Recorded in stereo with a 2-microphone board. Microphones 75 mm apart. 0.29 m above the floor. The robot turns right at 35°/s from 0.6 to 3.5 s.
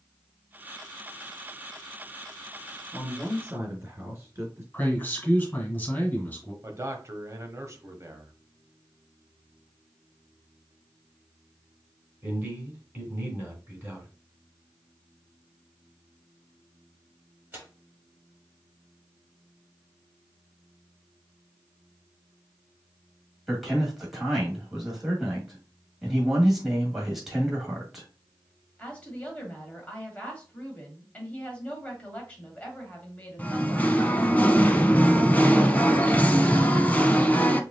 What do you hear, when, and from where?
2.9 s a man speaking: 10° right (ahead or behind), 3 m; by 4.6 s 30° right (ahead or behind), 3 m
4.7 s a man speaking: 25° left (ahead or behind), 2 m
6.6 s a man speaking: 40° right (ahead or behind), 1.1 m
12.2 s a man speaking: 20° right (ahead or behind), 3 m
17.5 s tearing paper: 25° right (ahead or behind), 1.8 m
23.5 s a man speaking: 5° right (ahead or behind), 1.7 m
28.8 s a woman speaking: 15° left (ahead or behind), 1.7 m
33.4 s singing: 20° left (ahead or behind), 0.6 m